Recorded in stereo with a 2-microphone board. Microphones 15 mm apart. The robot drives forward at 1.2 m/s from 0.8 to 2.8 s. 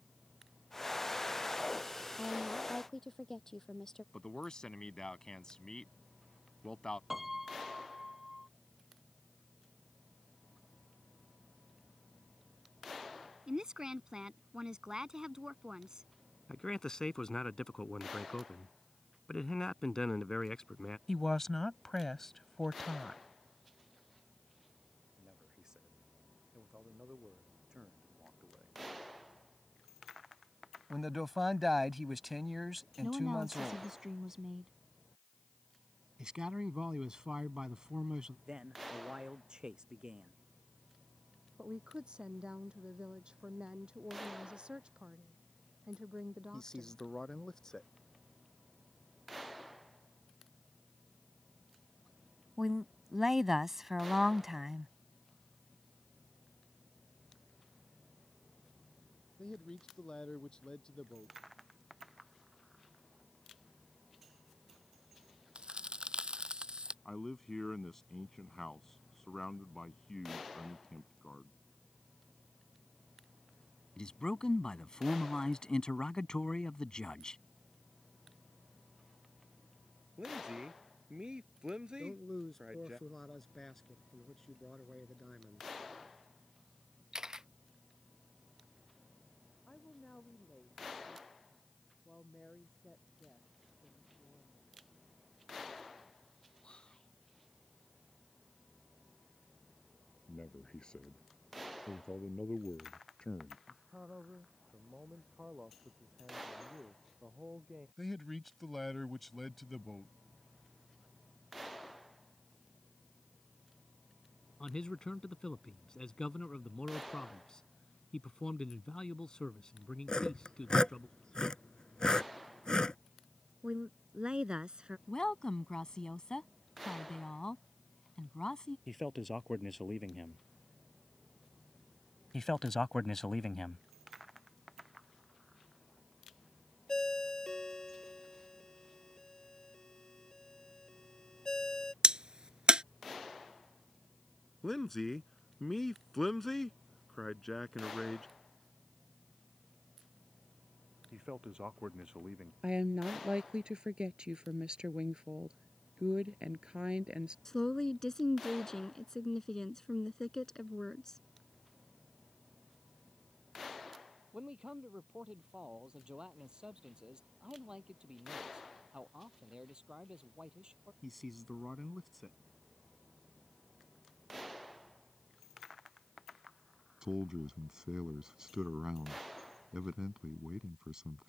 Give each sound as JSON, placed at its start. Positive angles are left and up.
{"t": 2.2, "sound": "a woman speaking", "side_deg": 30}
{"t": 4.1, "sound": "a man speaking", "side_deg": 45}
{"t": 7.1, "sound": "a piano", "side_deg": -10}
{"t": 13.5, "sound": "a woman speaking", "side_deg": -50}
{"t": 16.5, "sound": "a man speaking", "side_deg": 40}
{"t": 21.1, "sound": "a woman speaking", "side_deg": 20}
{"t": 25.2, "sound": "a man speaking", "side_deg": -35}
{"t": 30.9, "sound": "a man speaking", "side_deg": -5}
{"t": 33.0, "sound": "a woman speaking", "side_deg": -30}
{"t": 36.2, "sound": "a man speaking", "side_deg": -50}
{"t": 38.5, "sound": "a man speaking", "side_deg": -50}
{"t": 41.6, "sound": "a woman speaking", "side_deg": -70}
{"t": 46.5, "sound": "a man speaking", "side_deg": 40}
{"t": 52.6, "sound": "a woman speaking", "side_deg": -15}
{"t": 59.4, "sound": "a man speaking", "side_deg": 60}
{"t": 65.5, "sound": "a crack", "side_deg": -75}
{"t": 67.0, "sound": "a man speaking", "side_deg": 25}
{"t": 74.0, "sound": "a man speaking", "side_deg": 50}
{"t": 80.2, "sound": "a man speaking", "side_deg": -60}
{"t": 82.0, "sound": "a man speaking", "side_deg": 20}
{"t": 87.1, "sound": "a camera shutter", "side_deg": -40}
{"t": 89.7, "sound": "a woman speaking", "side_deg": 50}
{"t": 96.6, "sound": "whispering", "side_deg": 80}
{"t": 100.3, "sound": "a man speaking", "side_deg": 65}
{"t": 103.7, "sound": "a man speaking", "side_deg": -40}
{"t": 108.0, "sound": "a man speaking", "side_deg": 10}
{"t": 114.6, "sound": "a man speaking", "side_deg": 55}
{"t": 120.1, "sound": "sawing", "side_deg": 60}
{"t": 123.6, "sound": "a woman speaking", "side_deg": -65}
{"t": 125.1, "sound": "a woman speaking", "side_deg": 50}
{"t": 128.9, "sound": "a man speaking", "side_deg": 10}
{"t": 132.3, "sound": "a man speaking", "side_deg": 25}
{"t": 136.9, "sound": "a ringtone", "side_deg": 35}
{"t": 142.0, "sound": "a crack", "side_deg": -65}
{"t": 144.6, "sound": "a man speaking", "side_deg": 15}
{"t": 151.1, "sound": "a man speaking", "side_deg": -60}
{"t": 152.6, "sound": "a woman speaking", "side_deg": -60}
{"t": 157.4, "sound": "a woman speaking", "side_deg": 30}
{"t": 164.3, "sound": "a man speaking", "side_deg": -60}
{"t": 171.0, "sound": "a man speaking", "side_deg": 5}
{"t": 177.0, "sound": "a man speaking", "side_deg": -40}